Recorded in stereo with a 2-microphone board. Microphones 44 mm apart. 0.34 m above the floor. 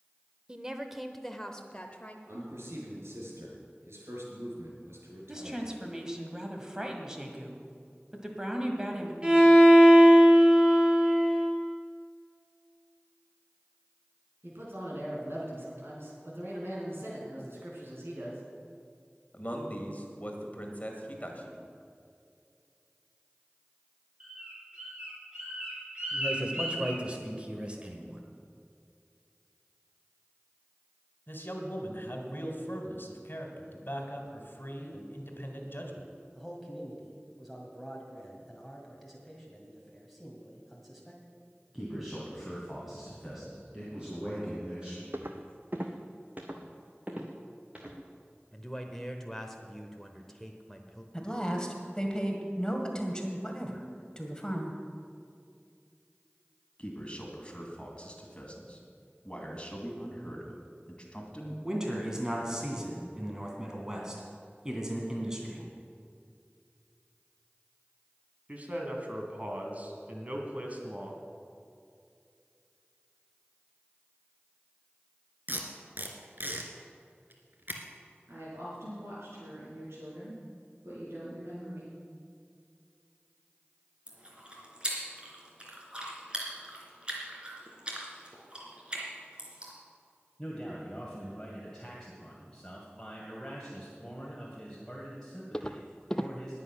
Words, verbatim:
He never came to the house without trying. This transformation rather frightened Jegu, but the brownie bade him. He has as much right to speak here as anyone. This young woman had real firmness of character to back up her free and independent judgment. The whole community was on the broad grin, and our participation in the affair seemingly unsuspected. Keeper shot the fur fastest to test. It was a waiting mission. And do I dare to ask of you to undertake my pilgrimage? At last, they paid no attention whatever to the farmer. Keeper shot the fur foxes to pheasants. Wires shall be unheard of. Trumpton. Winter is not a season in the North Middle West. It is an industry. She said after a pause, in no place long. I have often watched her and your children, but you don't remember me. No doubt he often invited attacks upon himself by a rashness born of his ardent sympathy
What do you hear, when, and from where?
0.5 s a woman speaking: 20° right (ahead or behind), 0.9 m; by 2.2 s 30° left (ahead or behind), 1.1 m
2.3 s a man speaking: 80° right, 4.5 m
5.3 s a woman speaking: 15° right (ahead or behind), 1.9 m
9.2 s a violin: 20° right (ahead or behind), 2.5 m
14.4 s a man speaking: 65° right (ahead or behind), 4.5 m
19.3 s a man speaking: 35° left (ahead or behind), 2 m
24.2 s a bird: 25° right (ahead or behind), 4.5 m
26.1 s a man speaking: 30° right (ahead or behind), 1.7 m
31.3 s a man speaking: 55° left (ahead or behind), 2 m
36.4 s a man speaking: centre (ahead or behind), 2 m
41.7 s a man speaking: 5° right (ahead or behind), 2.5 m
43.7 s a man speaking: 20° right (ahead or behind), 4 m
45.1 s footsteps: 60° right (ahead or behind), 1.2 m; by 48.0 s 30° right (ahead or behind), 2.5 m
48.5 s a man speaking: 5° left (ahead or behind), 1.0 m
51.1 s a woman speaking: 15° left (ahead or behind), 2.0 m
56.8 s a man speaking: 25° left (ahead or behind), 2.5 m
61.6 s a man speaking: 15° right (ahead or behind), 2.5 m
68.5 s a man speaking: 35° right (ahead or behind), 2.5 m
75.5 s tape being pulled: 50° right (ahead or behind), 1.7 m
78.3 s a woman speaking: 80° right, 5 m
84.1 s chewing: 25° right (ahead or behind), 3 m
90.4 s a man speaking: 15° left (ahead or behind), 2 m
95.5 s footsteps: 20° left (ahead or behind), 0.7 m